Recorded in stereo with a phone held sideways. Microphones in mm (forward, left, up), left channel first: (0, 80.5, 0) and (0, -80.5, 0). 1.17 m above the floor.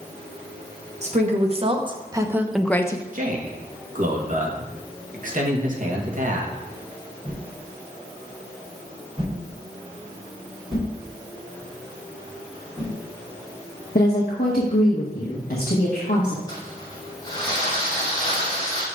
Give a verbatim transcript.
Sprinkle with salt, pepper, and grated... Jane, Goldberg, extending his hand to Dad. But as I quite agree with you as to the atrocity,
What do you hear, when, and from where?
1.0 s a woman speaking: 45° right (ahead or behind), 1.2 m; by 3.0 s 25° left (ahead or behind), 0.5 m
3.1 s a man speaking: 55° right (ahead or behind), 1.4 m
7.2 s a whoosh: 35° right (ahead or behind), 3 m
13.9 s a woman speaking: 65° left (ahead or behind), 1.2 m
16.5 s crumpling: 25° left (ahead or behind), 3 m